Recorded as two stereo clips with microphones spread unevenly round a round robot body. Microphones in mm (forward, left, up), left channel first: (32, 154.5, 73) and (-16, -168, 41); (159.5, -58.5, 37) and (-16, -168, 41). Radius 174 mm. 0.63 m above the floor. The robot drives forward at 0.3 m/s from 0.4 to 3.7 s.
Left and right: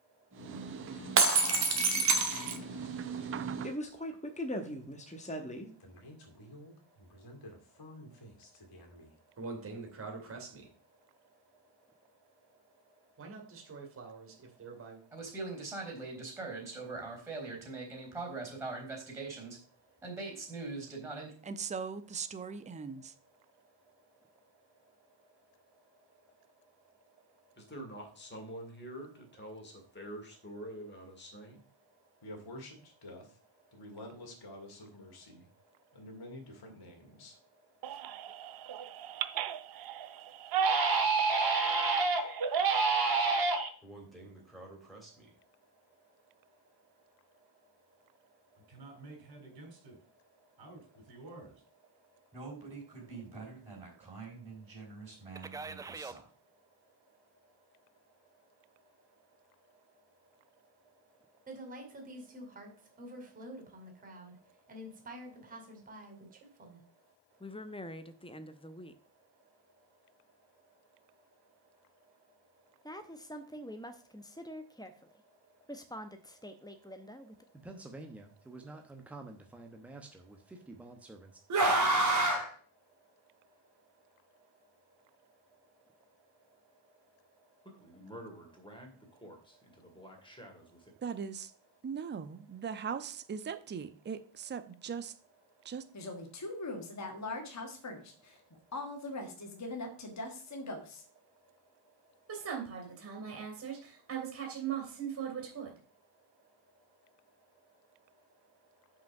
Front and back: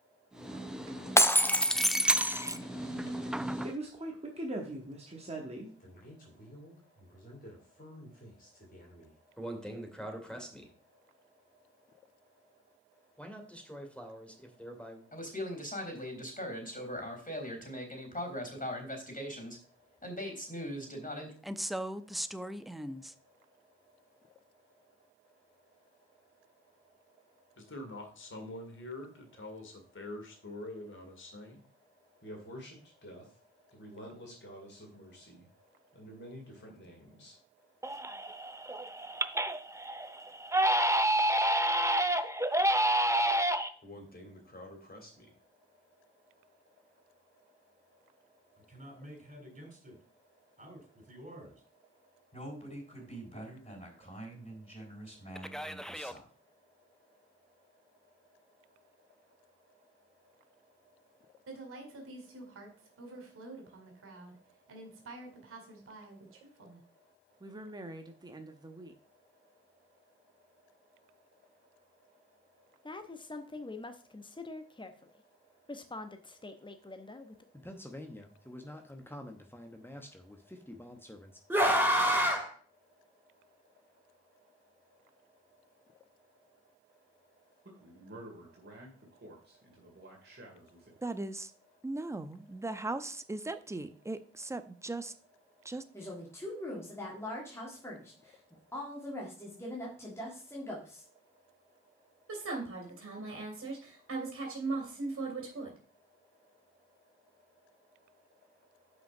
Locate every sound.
1.2 s breaking glass: 45° right, 1.0 m; by 2.6 s 70° right, 0.7 m
3.6 s a woman speaking: 150° left, 0.9 m
5.8 s a man speaking: 85° left, 2.5 m
9.4 s a man speaking: 55° right, 3 m
13.2 s a man speaking: 50° right, 2.5 m
15.1 s a man speaking: 15° right, 3.5 m
21.4 s a woman speaking: 55° right, 0.7 m
27.6 s a man speaking: 20° left, 2.5 m
32.2 s a man speaking: 75° left, 2 m
37.8 s a baby crying: 70° right, 0.7 m
43.8 s a man speaking: 10° right, 3 m
48.6 s a man speaking: 100° right, 4 m
52.3 s a man speaking: 20° right, 4 m
55.4 s a man speaking: 50° right, 0.6 m
61.5 s a woman speaking: 160° right, 2.5 m
67.4 s a woman speaking: 155° left, 0.6 m
72.8 s a woman speaking: 5° left, 0.6 m
77.5 s a man speaking: 30° right, 1.0 m
81.5 s a scream: 70° right, 3 m
87.7 s a man speaking: 160° left, 1.9 m
91.0 s a woman speaking: 75° right, 0.7 m
95.9 s a woman speaking: 105° left, 1.6 m
102.3 s a woman speaking: 145° right, 2.5 m